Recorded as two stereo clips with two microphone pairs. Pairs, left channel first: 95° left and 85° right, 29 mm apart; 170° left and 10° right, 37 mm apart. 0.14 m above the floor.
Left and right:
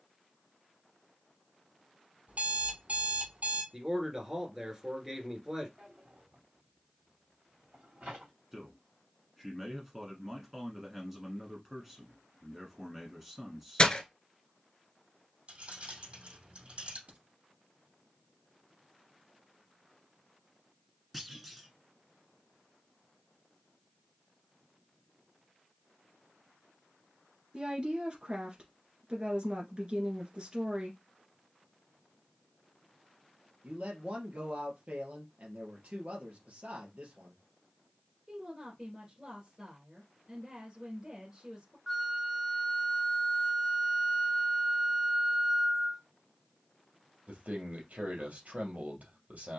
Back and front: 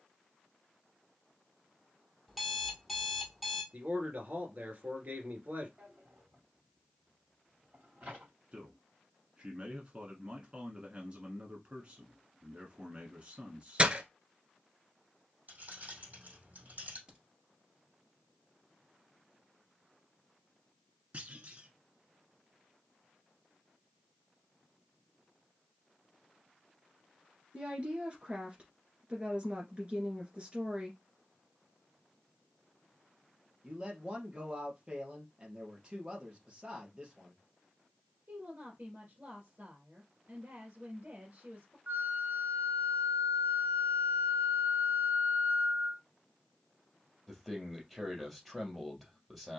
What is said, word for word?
The order to halt, therefore, gave me pleasure. Still, she may have thought it might fall into the hands of another person, and therefore made her son sick. The idea of craft, but that is not the beginning of the story. You let one go out, Phelan, and there were two others beside this one. He will not be much loss, sire, and as when dead she was... The thing that carried us trembled, the sound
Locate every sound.
2.3 s an alarm clock: 100° right, 1.6 m
3.7 s a man speaking: 20° right, 2 m
5.8 s a drawer: 45° right, 3 m
8.5 s a man speaking: 20° right, 1.3 m
13.8 s breaking glass: 45° left, 1.1 m
15.5 s keys jangling: 45° right, 3.5 m
17.1 s a crack: 65° right, 3 m
21.1 s a clunk: 10° right, 1.1 m
27.5 s a woman speaking: 60° right, 1.8 m
33.6 s a man speaking: 70° right, 2.5 m
38.3 s a woman speaking: 25° right, 2.5 m
41.9 s a flute: 10° right, 0.8 m
47.3 s a man speaking: 95° right, 3 m